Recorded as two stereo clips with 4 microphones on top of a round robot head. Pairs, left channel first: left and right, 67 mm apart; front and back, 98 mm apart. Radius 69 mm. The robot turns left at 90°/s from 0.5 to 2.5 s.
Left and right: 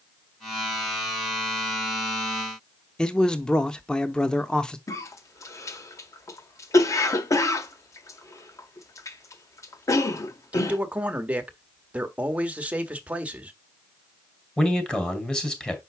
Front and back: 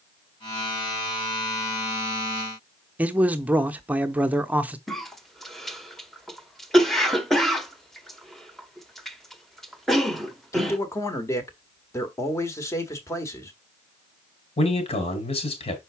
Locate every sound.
3.0 s a man speaking: 140° left, 0.8 m
4.9 s a cough: 90° left, 1.5 m
10.5 s a man speaking: 30° right, 1.3 m
14.6 s a man speaking: 15° left, 3 m